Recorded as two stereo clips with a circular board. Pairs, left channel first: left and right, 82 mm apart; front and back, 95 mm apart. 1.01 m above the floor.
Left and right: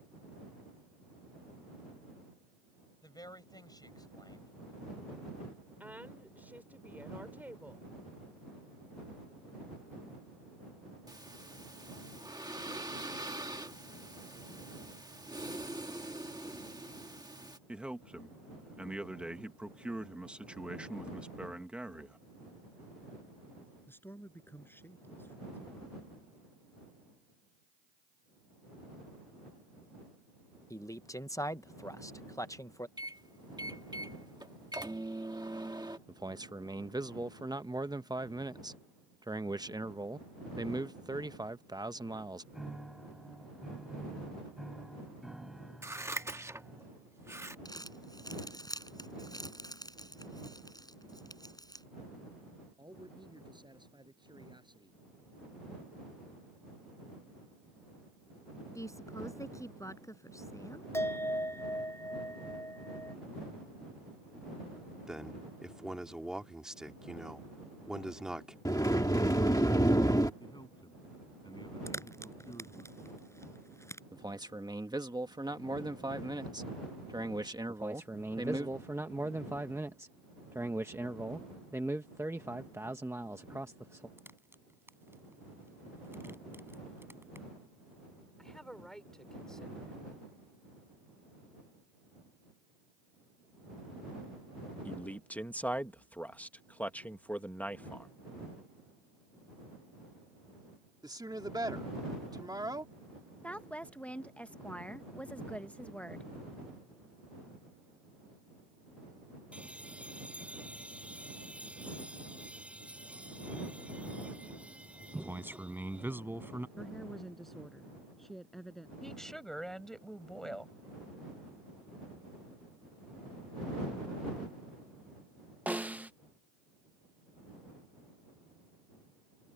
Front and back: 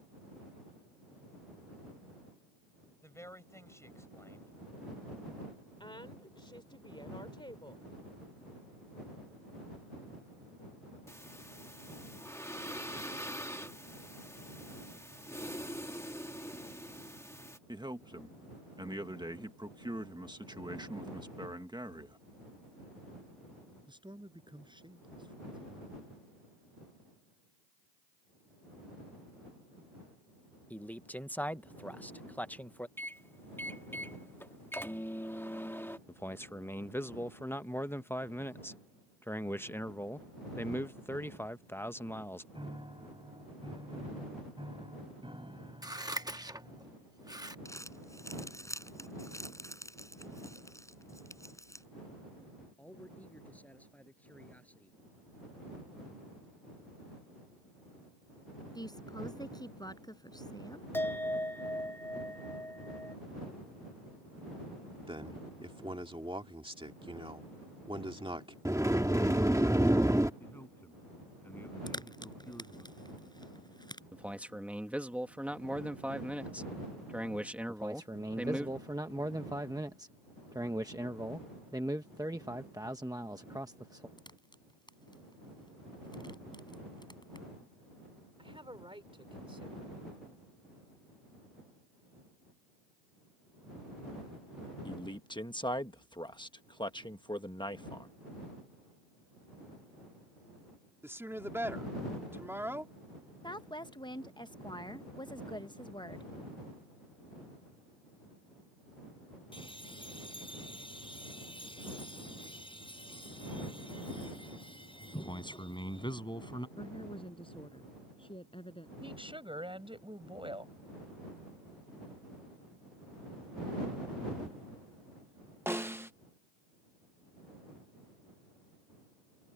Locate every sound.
3.0 s a woman speaking: 60° left
5.8 s a woman speaking: 20° right
11.1 s breathing: 55° right
17.7 s a man speaking: 165° right
23.9 s a man speaking: 155° left
30.7 s a man speaking: 65° left
33.0 s a microwave: 65° right
36.1 s a man speaking: 60° right
42.5 s a piano: 175° right
45.8 s scissors: 140° right
47.6 s crumpling: 55° left
52.8 s a man speaking: 75° right
58.8 s a woman speaking: 40° left
60.9 s a bell: 55° left
65.1 s a man speaking: 170° right
68.7 s a sliding door: 130° left
70.4 s a man speaking: 65° left
71.9 s a crack: 35° left
74.1 s a man speaking: 105° right
77.7 s a man speaking: 140° right
84.2 s a crack: 30° right
88.4 s a man speaking: 175° left
94.8 s a man speaking: 20° left
101.0 s a woman speaking: 115° right
103.4 s a woman speaking: 20° left
109.5 s a bell: 15° right
115.1 s a man speaking: 25° right
116.8 s a woman speaking: 5° left
119.0 s a woman speaking: 175° left
125.7 s a snare drum: 140° right